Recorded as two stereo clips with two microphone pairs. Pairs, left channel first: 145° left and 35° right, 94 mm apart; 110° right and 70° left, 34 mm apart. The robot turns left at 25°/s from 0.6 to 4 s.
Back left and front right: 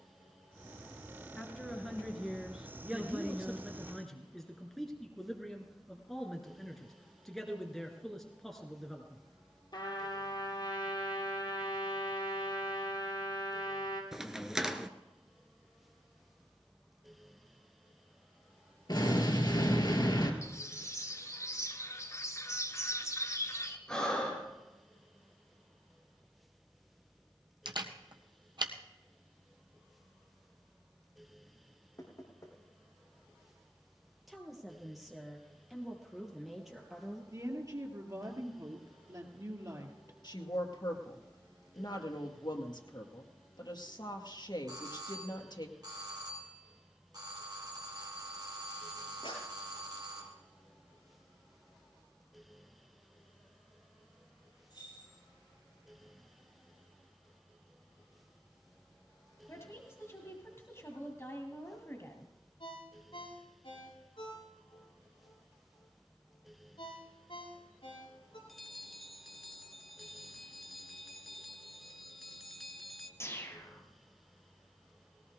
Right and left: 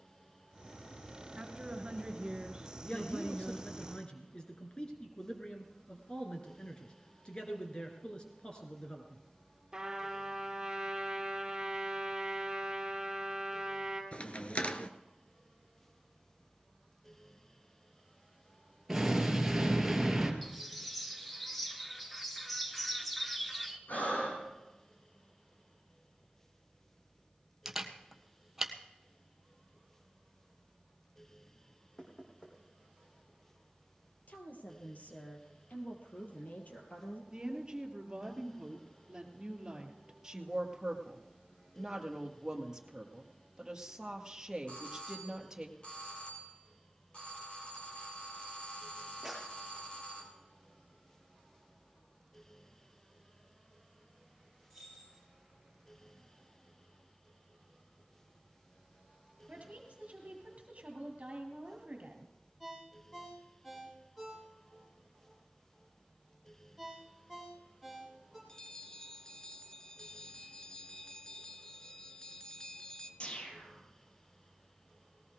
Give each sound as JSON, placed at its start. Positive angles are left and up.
{"t": 1.4, "sound": "a woman speaking", "azimuth_deg": 70, "distance_m": 1.7}
{"t": 2.8, "sound": "a man speaking", "azimuth_deg": -105, "distance_m": 1.8}
{"t": 9.7, "sound": "a trumpet", "azimuth_deg": 135, "distance_m": 3.0}
{"t": 14.1, "sound": "a crack", "azimuth_deg": -120, "distance_m": 1.0}
{"t": 18.9, "sound": "an explosion", "azimuth_deg": 140, "distance_m": 2.0}
{"t": 20.4, "sound": "a bird", "azimuth_deg": 155, "distance_m": 1.1}
{"t": 23.9, "sound": "breathing", "azimuth_deg": -135, "distance_m": 5.0}
{"t": 27.6, "sound": "a camera shutter", "azimuth_deg": -10, "distance_m": 1.4}
{"t": 32.0, "sound": "knocking", "azimuth_deg": -170, "distance_m": 4.5}
{"t": 34.3, "sound": "a woman speaking", "azimuth_deg": -125, "distance_m": 3.0}
{"t": 37.3, "sound": "a woman speaking", "azimuth_deg": 5, "distance_m": 2.5}
{"t": 40.2, "sound": "a woman speaking", "azimuth_deg": 135, "distance_m": 2.0}
{"t": 44.7, "sound": "a doorbell", "azimuth_deg": -70, "distance_m": 5.0}
{"t": 49.2, "sound": "a clap", "azimuth_deg": 145, "distance_m": 8.0}
{"t": 54.7, "sound": "keys jangling", "azimuth_deg": 175, "distance_m": 7.5}
{"t": 59.5, "sound": "a woman speaking", "azimuth_deg": 95, "distance_m": 2.0}
{"t": 62.6, "sound": "a ringtone", "azimuth_deg": 160, "distance_m": 8.0}
{"t": 68.5, "sound": "a bell", "azimuth_deg": -135, "distance_m": 1.0}
{"t": 73.2, "sound": "a whoosh", "azimuth_deg": -160, "distance_m": 2.0}